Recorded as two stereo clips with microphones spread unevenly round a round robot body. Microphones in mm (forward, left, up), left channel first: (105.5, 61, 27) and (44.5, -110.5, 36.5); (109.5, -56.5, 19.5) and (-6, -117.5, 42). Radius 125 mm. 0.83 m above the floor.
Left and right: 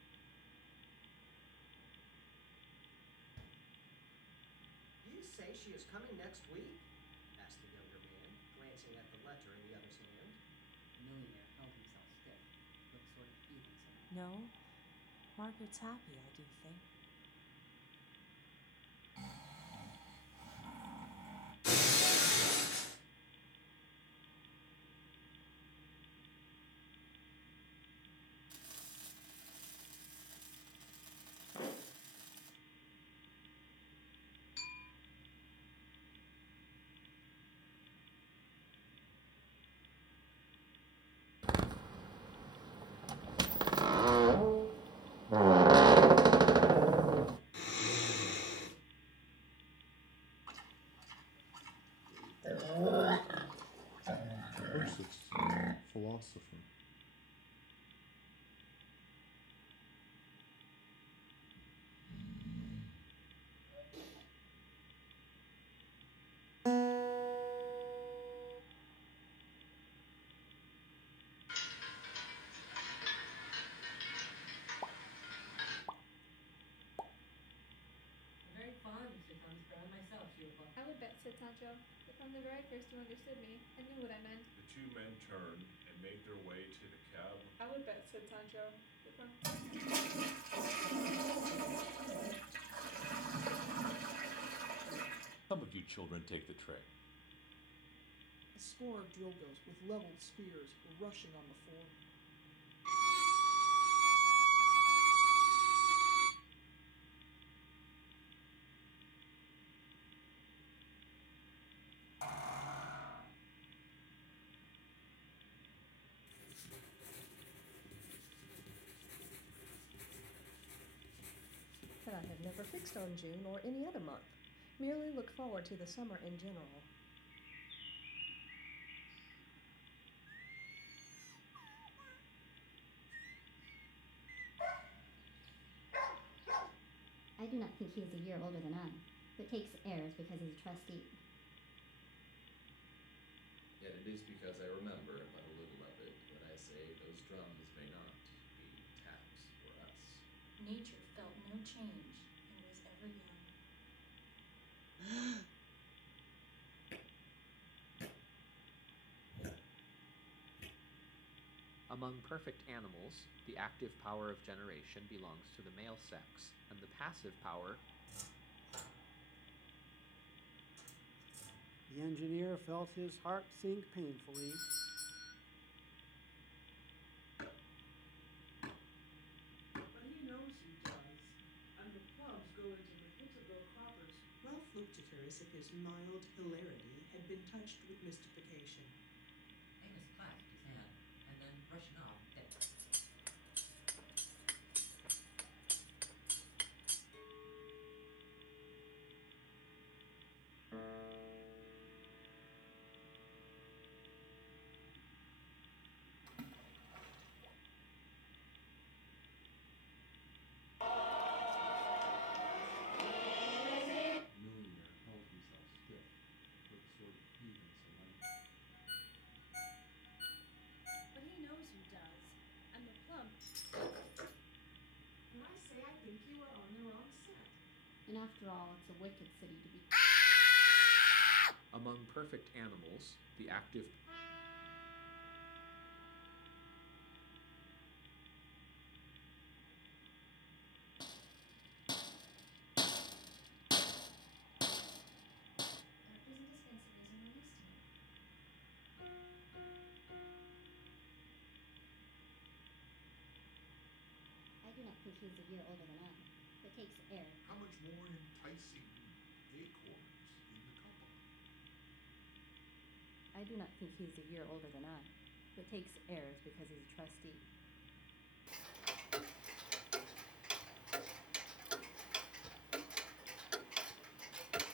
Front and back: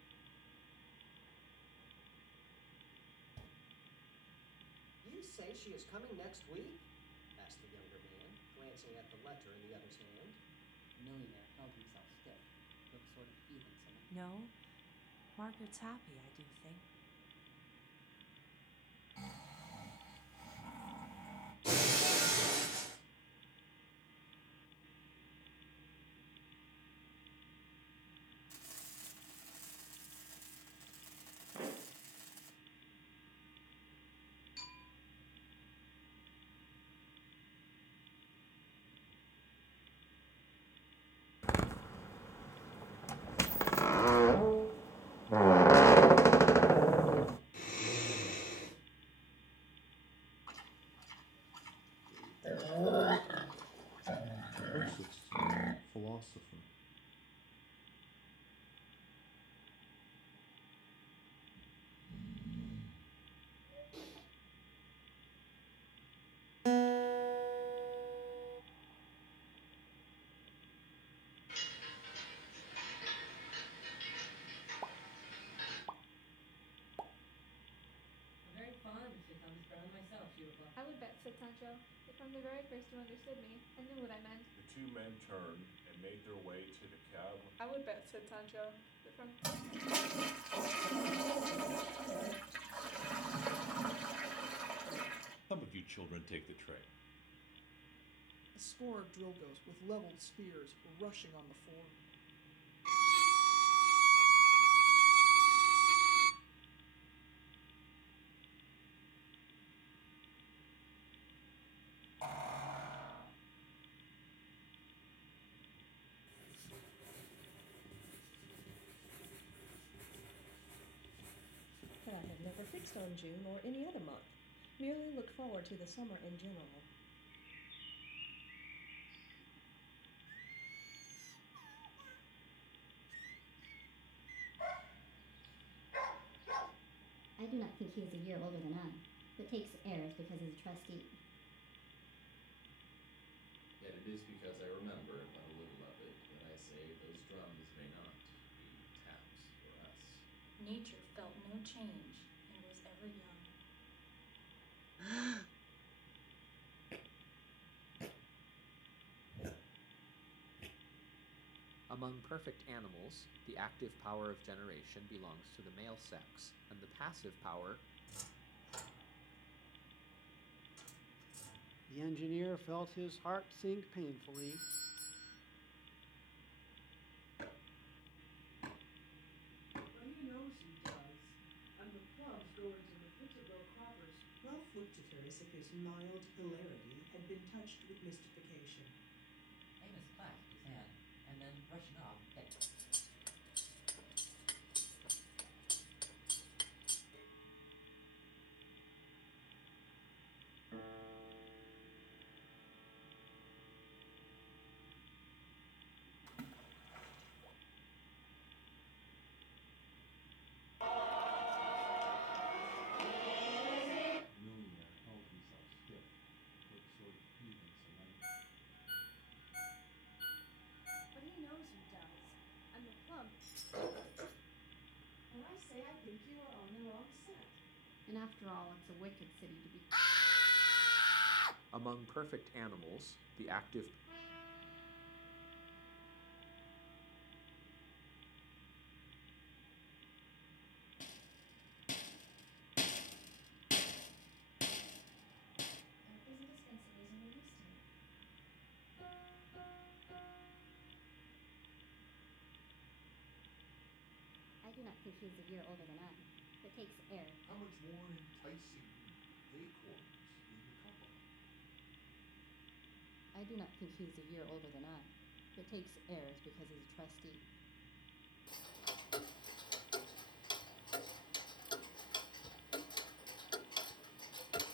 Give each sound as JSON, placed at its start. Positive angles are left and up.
{"t": 3.4, "sound": "footsteps", "azimuth_deg": -140, "distance_m": 1.8}
{"t": 5.0, "sound": "a man speaking", "azimuth_deg": -95, "distance_m": 4.0}
{"t": 11.0, "sound": "a man speaking", "azimuth_deg": -100, "distance_m": 1.9}
{"t": 14.1, "sound": "a woman speaking", "azimuth_deg": 80, "distance_m": 0.6}
{"t": 19.2, "sound": "snoring", "azimuth_deg": -40, "distance_m": 4.0}
{"t": 21.6, "sound": "breaking glass", "azimuth_deg": 95, "distance_m": 5.0}
{"t": 28.5, "sound": "frying", "azimuth_deg": -45, "distance_m": 3.5}
{"t": 31.5, "sound": "a pop", "azimuth_deg": 135, "distance_m": 1.1}
{"t": 34.6, "sound": "a bell", "azimuth_deg": 65, "distance_m": 5.0}
{"t": 41.4, "sound": "a door slam", "azimuth_deg": -40, "distance_m": 0.9}
{"t": 47.5, "sound": "snoring", "azimuth_deg": 55, "distance_m": 1.8}
{"t": 50.5, "sound": "chewing", "azimuth_deg": -35, "distance_m": 1.9}
{"t": 54.7, "sound": "a man speaking", "azimuth_deg": 60, "distance_m": 0.7}
{"t": 61.5, "sound": "snoring", "azimuth_deg": 70, "distance_m": 6.5}
{"t": 63.9, "sound": "typing on a keyboard", "azimuth_deg": -60, "distance_m": 4.0}
{"t": 66.7, "sound": "a guitar", "azimuth_deg": 175, "distance_m": 0.6}
{"t": 71.5, "sound": "a chime", "azimuth_deg": 75, "distance_m": 3.0}
{"t": 74.8, "sound": "a pop", "azimuth_deg": 115, "distance_m": 0.8}
{"t": 78.4, "sound": "a man speaking", "azimuth_deg": 70, "distance_m": 7.0}
{"t": 80.8, "sound": "a woman speaking", "azimuth_deg": 105, "distance_m": 1.5}
{"t": 84.6, "sound": "a man speaking", "azimuth_deg": -80, "distance_m": 3.5}
{"t": 87.6, "sound": "a woman speaking", "azimuth_deg": -65, "distance_m": 4.0}
{"t": 89.4, "sound": "a toilet flushing", "azimuth_deg": -70, "distance_m": 3.0}
{"t": 95.5, "sound": "a man speaking", "azimuth_deg": 10, "distance_m": 1.2}
{"t": 98.5, "sound": "a woman speaking", "azimuth_deg": -160, "distance_m": 1.1}
{"t": 102.8, "sound": "a violin", "azimuth_deg": -155, "distance_m": 0.7}
{"t": 110.0, "sound": "a squeak", "azimuth_deg": 100, "distance_m": 6.5}
{"t": 116.3, "sound": "writing", "azimuth_deg": 105, "distance_m": 1.7}
{"t": 122.1, "sound": "a woman speaking", "azimuth_deg": 5, "distance_m": 1.4}
{"t": 127.3, "sound": "a bird", "azimuth_deg": 60, "distance_m": 5.0}
{"t": 130.3, "sound": "singing", "azimuth_deg": 170, "distance_m": 0.8}
{"t": 134.6, "sound": "a dog barking", "azimuth_deg": 35, "distance_m": 3.0}
{"t": 137.4, "sound": "a woman speaking", "azimuth_deg": 160, "distance_m": 1.1}
{"t": 143.8, "sound": "a man speaking", "azimuth_deg": 45, "distance_m": 3.0}
{"t": 150.6, "sound": "a woman speaking", "azimuth_deg": -70, "distance_m": 4.0}
{"t": 155.0, "sound": "a gasp", "azimuth_deg": -60, "distance_m": 0.6}
{"t": 156.9, "sound": "a clap", "azimuth_deg": 110, "distance_m": 5.5}
{"t": 161.9, "sound": "a man speaking", "azimuth_deg": 165, "distance_m": 0.6}
{"t": 168.1, "sound": "a cupboard door", "azimuth_deg": -55, "distance_m": 4.5}
{"t": 171.9, "sound": "a man speaking", "azimuth_deg": -35, "distance_m": 0.7}
{"t": 174.3, "sound": "a doorbell", "azimuth_deg": 80, "distance_m": 6.0}
{"t": 177.4, "sound": "chopping", "azimuth_deg": 85, "distance_m": 7.0}
{"t": 179.9, "sound": "a woman speaking", "azimuth_deg": 60, "distance_m": 3.5}
{"t": 184.4, "sound": "a woman speaking", "azimuth_deg": 55, "distance_m": 2.5}
{"t": 189.8, "sound": "a man speaking", "azimuth_deg": 105, "distance_m": 5.5}
{"t": 192.5, "sound": "scissors", "azimuth_deg": -30, "distance_m": 1.3}
{"t": 197.1, "sound": "a clink", "azimuth_deg": 65, "distance_m": 4.5}
{"t": 200.7, "sound": "a piano", "azimuth_deg": 165, "distance_m": 1.6}
{"t": 206.3, "sound": "a splash", "azimuth_deg": -45, "distance_m": 4.0}
{"t": 210.8, "sound": "singing", "azimuth_deg": 25, "distance_m": 1.9}
{"t": 214.3, "sound": "a man speaking", "azimuth_deg": 95, "distance_m": 5.0}
{"t": 218.2, "sound": "a ringtone", "azimuth_deg": 15, "distance_m": 1.5}
{"t": 221.2, "sound": "a woman speaking", "azimuth_deg": 85, "distance_m": 1.5}
{"t": 223.4, "sound": "breaking glass", "azimuth_deg": 110, "distance_m": 4.0}
{"t": 225.3, "sound": "a woman speaking", "azimuth_deg": 105, "distance_m": 5.5}
{"t": 228.1, "sound": "a woman speaking", "azimuth_deg": 115, "distance_m": 1.1}
{"t": 229.9, "sound": "a scream", "azimuth_deg": 60, "distance_m": 0.5}
{"t": 231.7, "sound": "a man speaking", "azimuth_deg": -80, "distance_m": 0.8}
{"t": 234.1, "sound": "a trumpet", "azimuth_deg": 75, "distance_m": 6.5}
{"t": 241.0, "sound": "a rattle", "azimuth_deg": 0, "distance_m": 0.7}
{"t": 246.1, "sound": "a woman speaking", "azimuth_deg": 70, "distance_m": 5.5}
{"t": 249.0, "sound": "a piano", "azimuth_deg": 110, "distance_m": 5.5}
{"t": 254.6, "sound": "a woman speaking", "azimuth_deg": -70, "distance_m": 1.3}
{"t": 257.4, "sound": "a man speaking", "azimuth_deg": 95, "distance_m": 2.0}
{"t": 263.3, "sound": "a woman speaking", "azimuth_deg": 0, "distance_m": 1.1}
{"t": 268.5, "sound": "ticking", "azimuth_deg": -25, "distance_m": 0.5}